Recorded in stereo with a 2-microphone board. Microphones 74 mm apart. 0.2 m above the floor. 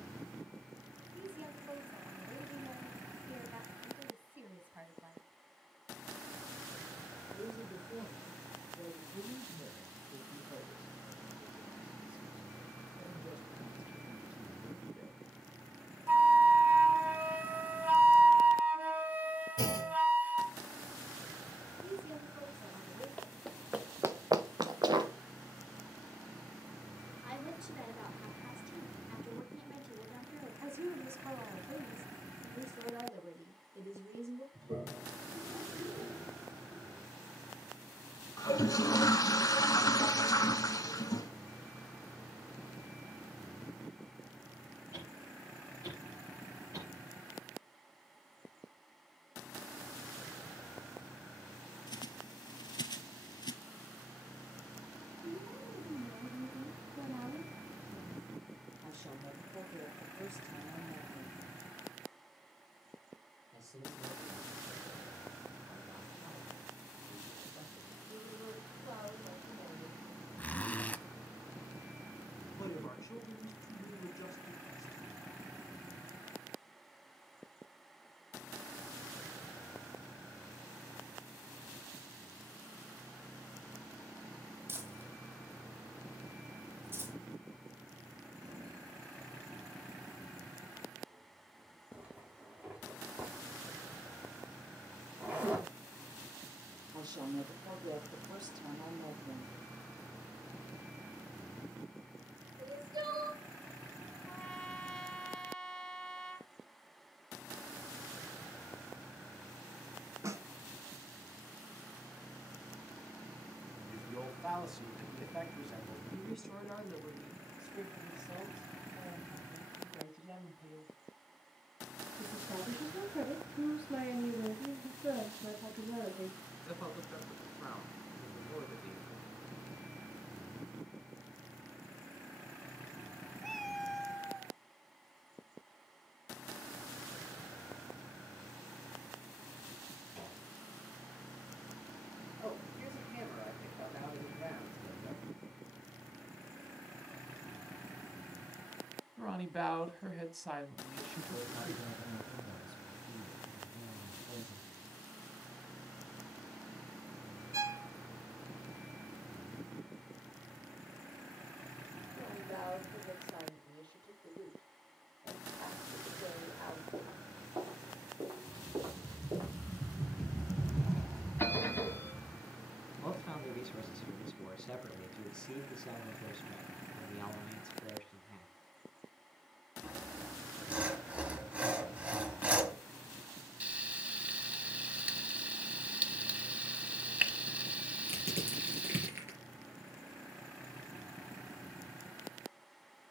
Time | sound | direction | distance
1.1 | a woman speaking | 25° right (ahead or behind) | 1.1 m
7.3 | a woman speaking | 5° left (ahead or behind) | 2.5 m
9.1 | a man speaking | 20° right (ahead or behind) | 2.5 m
16.1 | a flute | 25° right (ahead or behind) | 0.9 m
19.6 | a clunk | 65° left (ahead or behind) | 0.6 m
21.8 | a woman speaking | 30° right (ahead or behind) | 2.5 m
23.2 | running footsteps | 20° left (ahead or behind) | 1.0 m
27.2 | a woman speaking | 10° right (ahead or behind) | 3 m
30.6 | a woman speaking | 35° right (ahead or behind) | 1.2 m
32.4 | a woman speaking | 40° right (ahead or behind) | 3 m
34.5 | a toilet flushing | 75° right (ahead or behind) | 5.5 m
38.4 | a toilet flushing | 55° left (ahead or behind) | 0.7 m
44.9 | a whoosh | 45° right (ahead or behind) | 5 m
51.9 | a bird | 80° left | 0.9 m
55.2 | a woman speaking | 30° right (ahead or behind) | 1.2 m
58.8 | a woman speaking | 35° right (ahead or behind) | 4 m
63.5 | a man speaking | 50° right (ahead or behind) | 4 m
68.1 | a woman speaking | 75° right (ahead or behind) | 6 m
70.4 | a zipper | 20° left (ahead or behind) | 0.6 m
72.5 | a man speaking | 50° left (ahead or behind) | 2.5 m
84.7 | crumpling | 30° right (ahead or behind) | 1.9 m
88.4 | a sliding door | 65° right (ahead or behind) | 5 m
91.9 | a zipper | 20° right (ahead or behind) | 3 m
96.9 | a woman speaking | 70° right (ahead or behind) | 5 m
102.6 | crying | 75° right (ahead or behind) | 1.7 m
104.3 | a trumpet | 10° left (ahead or behind) | 1.5 m
110.2 | a snare drum | 45° right (ahead or behind) | 0.8 m
113.8 | a man speaking | 5° right (ahead or behind) | 1.0 m
116.1 | a woman speaking | 5° left (ahead or behind) | 2.5 m
117.6 | a woman speaking | 20° right (ahead or behind) | 4.5 m
122.2 | a woman speaking | 20° right (ahead or behind) | 3 m
126.6 | a man speaking | 10° left (ahead or behind) | 1.9 m
133.4 | a cat meowing | 5° left (ahead or behind) | 0.6 m
140.2 | a gunshot | 5° right (ahead or behind) | 3 m
142.4 | a man speaking | 20° right (ahead or behind) | 4 m
149.2 | a woman speaking | centre (ahead or behind) | 1.0 m
151.2 | a man speaking | 75° right (ahead or behind) | 5 m
157.5 | a violin | 45° right (ahead or behind) | 0.9 m
162.2 | a woman speaking | 75° right (ahead or behind) | 6 m
166.9 | footsteps | 85° right | 4 m
168.5 | a rattle | centre (ahead or behind) | 3 m
171.4 | a bell | 30° left (ahead or behind) | 0.9 m
173.0 | a man speaking | 10° left (ahead or behind) | 1.5 m
179.8 | sawing | 20° right (ahead or behind) | 1.2 m
183.6 | frying | 20° right (ahead or behind) | 0.7 m
188.1 | crushing | 35° right (ahead or behind) | 4 m